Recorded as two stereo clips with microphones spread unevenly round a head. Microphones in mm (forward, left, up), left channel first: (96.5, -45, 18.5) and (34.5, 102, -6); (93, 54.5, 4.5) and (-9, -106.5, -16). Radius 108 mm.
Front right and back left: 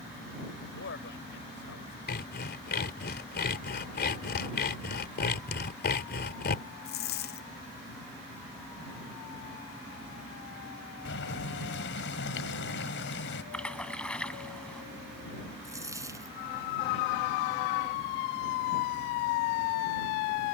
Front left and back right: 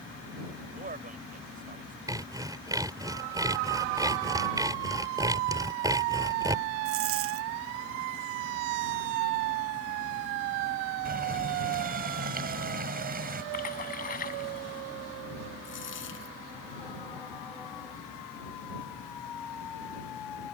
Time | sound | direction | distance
0.8 | a man speaking | 75° right | ?
2.1 | sawing | 50° right | ?
6.8 | a dropped coin | 115° right | ?
11.1 | boiling | 80° right | ?
13.5 | a splash | 15° left | ?
15.6 | a dropped coin | 40° left | ?